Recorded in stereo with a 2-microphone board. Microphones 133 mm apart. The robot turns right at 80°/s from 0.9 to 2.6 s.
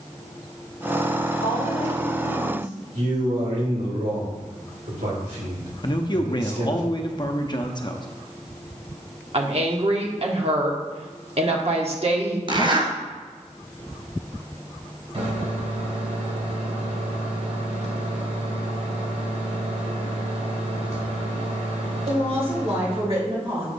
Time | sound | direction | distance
1.4 | a woman speaking | 90° left | 3 m
2.9 | a man speaking | 70° right (ahead or behind) | 3 m
5.8 | a man speaking | 35° left (ahead or behind) | 0.7 m
9.3 | a woman speaking | 50° right (ahead or behind) | 1.3 m
12.5 | a zipper | 40° right (ahead or behind) | 1.8 m
15.1 | a microwave | 60° right (ahead or behind) | 2.5 m
22.1 | a woman speaking | 50° right (ahead or behind) | 3 m